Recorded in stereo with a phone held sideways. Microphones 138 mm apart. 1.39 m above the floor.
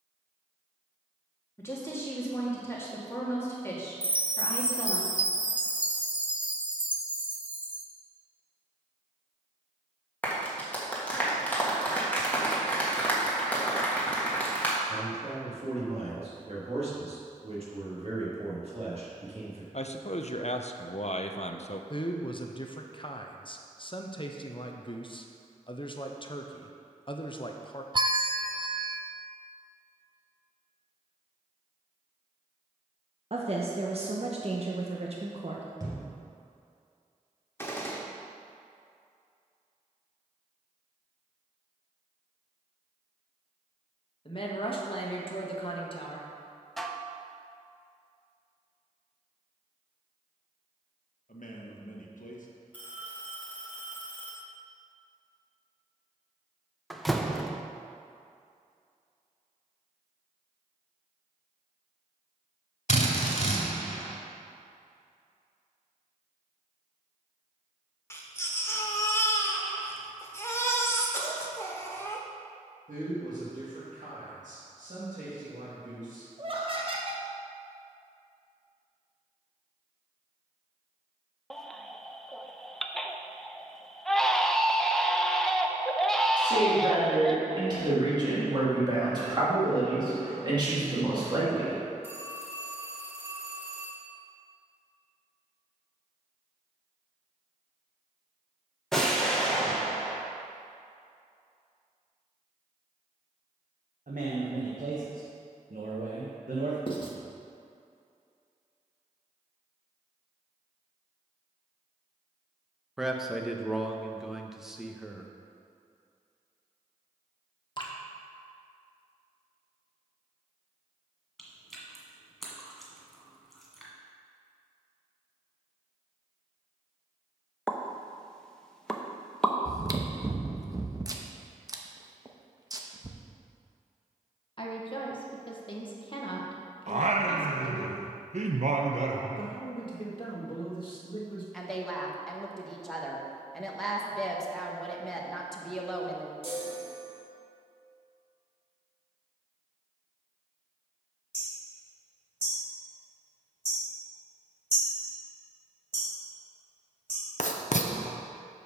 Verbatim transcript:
Just as she was going to touch the foremost fish, her eyes fell on Having traveled forty miles, their horses, which were very poor in flesh, became faint. I suppose you're asking why, if I'm so. Food was of different kinds, some tasting like goose, others like turkey, others like park. Of this, there was so much danger with the Richmond court. The men rushed landward toward the conning tower. A man of many places. Food was of different kinds, some tasting like goose. Say rather into the region where we balance probabilities and choose the most likely. A man of many places. Norway, the North. Perhaps I did wrong in going to see her. I rejoice because things cannot. I in my life. But how are we to get down below this liquid? And they laughed and looked at each other, and at last Bibbs found what it meant not to be alone in the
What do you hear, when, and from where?
1.6 s a woman speaking: 20° left (ahead or behind), 2.0 m
4.0 s a chime: 10° right (ahead or behind), 0.6 m
10.2 s a clap: 10° left (ahead or behind), 1.6 m
14.9 s a man speaking: 50° right (ahead or behind), 2 m
19.7 s a man speaking: 55° left (ahead or behind), 0.6 m
21.9 s a man speaking: 40° left (ahead or behind), 0.7 m
27.9 s a bell: 35° right (ahead or behind), 0.6 m
33.3 s a woman speaking: 50° right (ahead or behind), 0.8 m
35.8 s a thud: 25° right (ahead or behind), 2.5 m
37.6 s a gunshot: 15° left (ahead or behind), 1.1 m
44.2 s a woman speaking: 40° left (ahead or behind), 1.3 m
46.8 s dishes clattering: centre (ahead or behind), 0.6 m
51.3 s a man speaking: 70° left (ahead or behind), 1.2 m
52.7 s a phone ringing: 15° right (ahead or behind), 3 m
56.9 s a door slam: centre (ahead or behind), 0.6 m
62.9 s a drill: 60° left (ahead or behind), 2 m
68.1 s a baby crying: 20° left (ahead or behind), 1.1 m
72.9 s a man speaking: 65° right (ahead or behind), 2 m
76.4 s laughter: 40° right (ahead or behind), 1.1 m
81.5 s a baby crying: centre (ahead or behind), 0.5 m
86.4 s a man speaking: 30° right (ahead or behind), 3 m
92.0 s a phone ringing: 15° right (ahead or behind), 3 m
98.9 s an explosion: 5° left (ahead or behind), 1.6 m
104.1 s a man speaking: 75° right (ahead or behind), 1.2 m
106.9 s writing: 40° left (ahead or behind), 1.2 m
113.0 s a man speaking: 5° right (ahead or behind), 0.9 m
117.8 s dripping: 35° left (ahead or behind), 1.0 m
121.4 s chewing: centre (ahead or behind), 1.7 m
127.7 s a pop: 5° left (ahead or behind), 0.7 m
129.7 s chewing: 25° right (ahead or behind), 0.7 m
134.6 s a woman speaking: 40° left (ahead or behind), 1.3 m
136.9 s singing: 60° right (ahead or behind), 0.7 m
139.4 s a man speaking: 40° left (ahead or behind), 2.0 m
141.5 s a woman speaking: 5° left (ahead or behind), 1.2 m
146.4 s a chime: 45° right (ahead or behind), 3 m
151.3 s hammering: 15° left (ahead or behind), 3.5 m
157.4 s writing: 65° left (ahead or behind), 0.7 m